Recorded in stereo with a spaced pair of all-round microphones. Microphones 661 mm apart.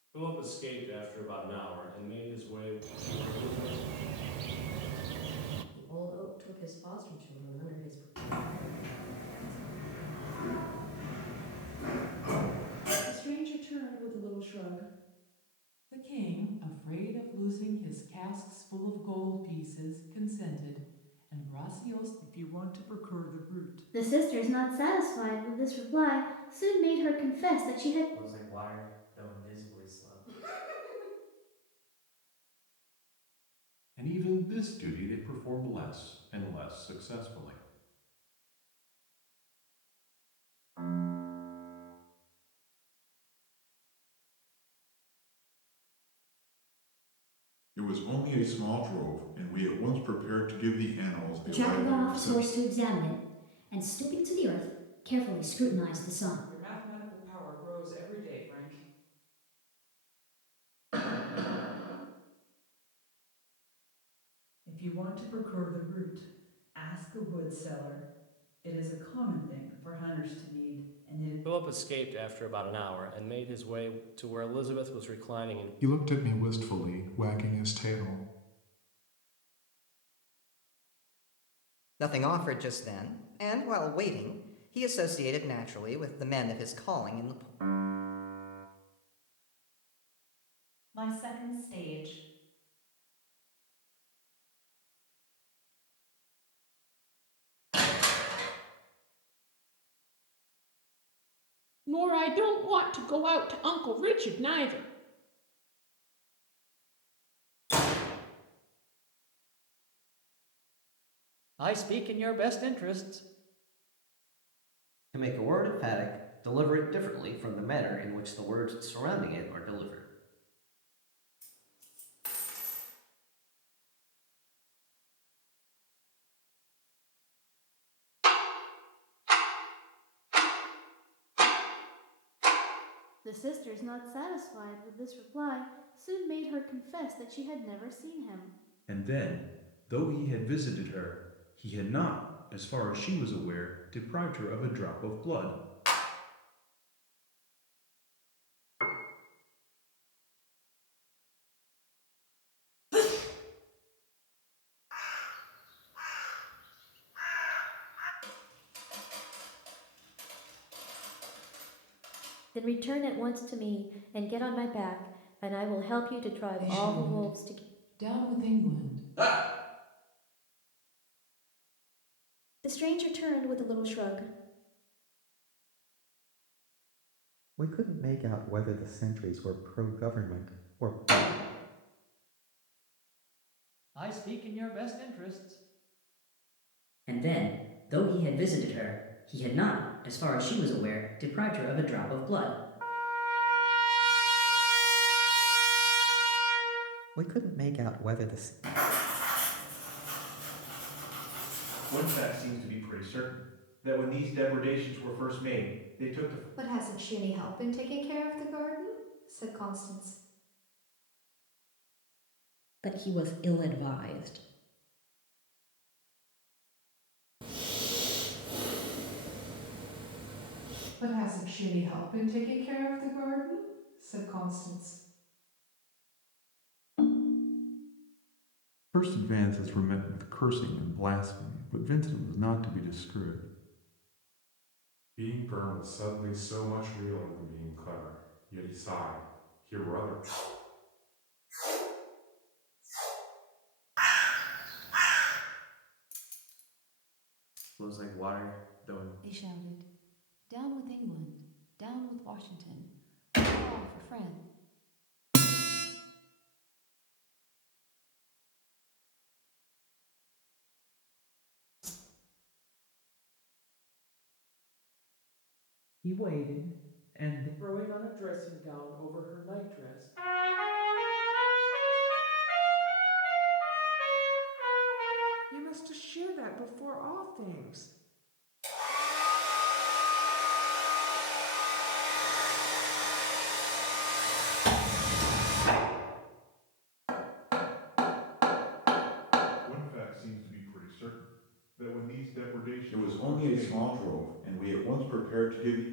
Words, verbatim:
Philip escaped after about an hour and made his way. Old Oak took his foster children under his The stranger turned with a little shrug. The king, afraid of losing his casks full of gold pieces, consented, and Gracios, if you want to procure the root. The sisters, not satisfied with this reply, soon made her confess that she had was acquired, though invisibly slow. And even this duty they performed less and less successfully. It was only a small trove, and we at once prepared to give the animals a Jack got off his horse to examine it, and stooping to the earth, carefully scrutinized the sum. Your mathematical power grows every day, Frank. If you want to procure the root, ask a wood seller. It is a common thing for hunters to need, and it... Philip escaped after about an hour and made his way to where Elizabeth was reclining. And he looked at me wistfully, wagging his tail. Nothing offered just then, and while waiting, he associated naturally with the men of his calling in the... My second stage. Nor I don't want to go out to Uncle Richard, neither. I speak in your best interests. To make a word emphatic, deliver it differently from the manner in which the words surrounding it are delivered. The sisters, not satisfied with this reply, soon made her confess that she had never seen him. And then, though he had visited her, he had not, as far as she was aware, deprived her of a drop of blood. Then return at once to me, and get on my back, and I will help you to drive all the wolves to... Down with England. Ah! The stranger turned with a little shrug. We couldn't make out whether the sentries were pro-government or... I speak in your best interests. And then, though he had visited her, he had not, as far as she was aware, deprived her of a drop of blood. We couldn't make out whether this... One fact seems to be pretty certain, that when these depredations were first made, they took the... But hasn't she any help in taking care of the garden? Said Constance. But he was ill-advised. But hasn't she any help in taking care of the garden? Said Constance. First advances were met with cursing and blasphemy, but Vincent was not to be disturbed. Being burned was suddenly so much realer than being clever, yet he sighed. Here were others. Flows like water, though. They shouted. Down with England, down with Washington, all for France. He waited, and throwing on a dressing gown over her nightdress, you must assure that before all things. Seems to be pretty certain that when these depredations... It was only a small trove, and we at once prepared to give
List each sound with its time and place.
0.1 s a man speaking: 80° left, 2.5 m
2.8 s a bird: 70° right (ahead or behind), 0.6 m
5.7 s a woman speaking: 35° left (ahead or behind), 2.5 m
8.2 s a sliding door: 30° left (ahead or behind), 2.5 m
13.1 s a woman speaking: 10° left (ahead or behind), 3.5 m
15.9 s a woman speaking: 40° left (ahead or behind), 1.4 m
22.2 s a woman speaking: 30° left (ahead or behind), 0.9 m
23.9 s a woman speaking: 15° left (ahead or behind), 0.7 m
28.1 s a man speaking: 60° right (ahead or behind), 3 m
30.3 s laughter: 5° left (ahead or behind), 2.5 m
34.0 s a man speaking: 40° left (ahead or behind), 1.3 m
40.8 s a piano: 65° right (ahead or behind), 2.5 m
47.8 s a man speaking: 25° left (ahead or behind), 1.2 m
51.5 s a woman speaking: 25° left (ahead or behind), 2 m
56.5 s a woman speaking: 75° right (ahead or behind), 2.5 m
60.9 s a cough: 60° right (ahead or behind), 1.1 m
64.7 s a woman speaking: 45° left (ahead or behind), 3 m
71.5 s a man speaking: 70° right (ahead or behind), 0.7 m
75.8 s a man speaking: 30° left (ahead or behind), 0.7 m
82.0 s a man speaking: 70° left (ahead or behind), 0.7 m
87.6 s a piano: 60° right (ahead or behind), 0.7 m
90.9 s a woman speaking: 55° left (ahead or behind), 3 m
97.7 s crushing: 20° right (ahead or behind), 1.0 m
101.9 s a woman speaking: 10° right (ahead or behind), 0.6 m
107.7 s a gunshot: 5° left (ahead or behind), 0.9 m
111.6 s a man speaking: 65° right (ahead or behind), 0.7 m
115.1 s a man speaking: 35° right (ahead or behind), 1.0 m
121.4 s a dropped coin: 70° left (ahead or behind), 3 m
128.2 s ticking: 60° right (ahead or behind), 1.0 m
133.2 s a woman speaking: 5° right (ahead or behind), 0.6 m
138.9 s a man speaking: 15° left (ahead or behind), 0.9 m
145.9 s a clap: 70° left (ahead or behind), 0.9 m
148.8 s a piano: 20° left (ahead or behind), 0.7 m
152.9 s a sneeze: 25° left (ahead or behind), 0.7 m
154.9 s a bird: 70° left (ahead or behind), 0.8 m
158.2 s a dropped coin: 60° right (ahead or behind), 2.5 m
162.6 s a woman speaking: 5° left (ahead or behind), 0.7 m
166.6 s a woman speaking: 65° right (ahead or behind), 2.0 m
169.2 s a shout: 5° right (ahead or behind), 3.5 m
172.6 s a woman speaking: 75° left (ahead or behind), 0.9 m
177.6 s a man speaking: 85° right, 0.6 m
181.1 s a door slam: 50° right (ahead or behind), 2.5 m
183.9 s a man speaking: centre (ahead or behind), 1.7 m
187.1 s a man speaking: 15° left (ahead or behind), 1.5 m
192.8 s a trumpet: 30° right (ahead or behind), 0.9 m
197.2 s a man speaking: 60° right (ahead or behind), 0.6 m
198.6 s writing: 30° right (ahead or behind), 3.5 m
201.9 s a man speaking: 35° right (ahead or behind), 3.5 m
206.6 s a woman speaking: 5° right (ahead or behind), 1.5 m
212.8 s a woman speaking: 15° left (ahead or behind), 0.7 m
217.4 s breathing: 10° right (ahead or behind), 0.8 m
221.0 s a woman speaking: 35° right (ahead or behind), 1.6 m
227.0 s a ringtone: 50° left (ahead or behind), 0.7 m
228.9 s a man speaking: 35° left (ahead or behind), 0.6 m
235.2 s a man speaking: 25° right (ahead or behind), 4 m
240.2 s tape being pulled: 15° left (ahead or behind), 4 m
244.0 s a bird: 40° right (ahead or behind), 0.6 m
246.1 s keys jangling: 60° left (ahead or behind), 1.1 m
247.8 s a man speaking: 25° left (ahead or behind), 1.2 m
249.2 s a woman speaking: 40° right (ahead or behind), 0.7 m
253.3 s a gunshot: 15° right (ahead or behind), 1.8 m
255.3 s a guitar: 30° right (ahead or behind), 0.6 m
261.8 s a whoosh: centre (ahead or behind), 0.6 m
266.0 s a woman speaking: 15° left (ahead or behind), 0.5 m
267.6 s a woman speaking: 10° left (ahead or behind), 4 m
270.2 s a trumpet: 45° left (ahead or behind), 3.5 m
275.5 s a woman speaking: 20° right (ahead or behind), 0.7 m
278.6 s a hair dryer: 20° right (ahead or behind), 3.5 m
284.6 s tearing paper: 20° left (ahead or behind), 4 m
287.1 s hammering: 35° right (ahead or behind), 1.4 m
289.6 s a man speaking: 55° left (ahead or behind), 2 m
292.9 s a man speaking: 70° left (ahead or behind), 1.1 m